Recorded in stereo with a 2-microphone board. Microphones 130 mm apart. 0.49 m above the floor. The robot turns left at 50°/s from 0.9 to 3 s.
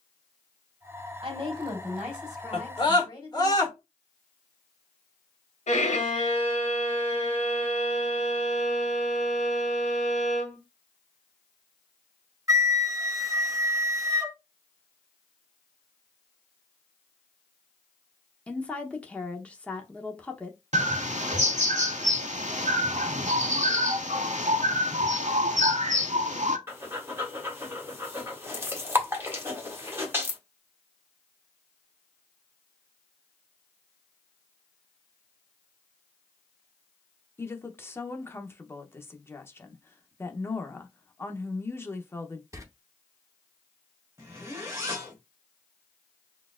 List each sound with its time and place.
1.2 s a woman speaking: 125° right, 2.5 m; by 3.5 s 150° left, 2.5 m
2.5 s a scream: 45° left (ahead or behind), 1.4 m; by 3.7 s 30° left (ahead or behind), 1.4 m
5.7 s a violin: 65° left (ahead or behind), 1.1 m
12.5 s a flute: 25° right (ahead or behind), 0.7 m
18.5 s a woman speaking: 10° left (ahead or behind), 0.8 m
20.7 s a bird: 65° right (ahead or behind), 0.6 m
26.7 s breathing: 20° right (ahead or behind), 1.4 m
37.4 s a woman speaking: 20° left (ahead or behind), 0.7 m
42.5 s a door slam: 25° right (ahead or behind), 0.6 m
44.2 s a zipper: 25° right (ahead or behind), 1.3 m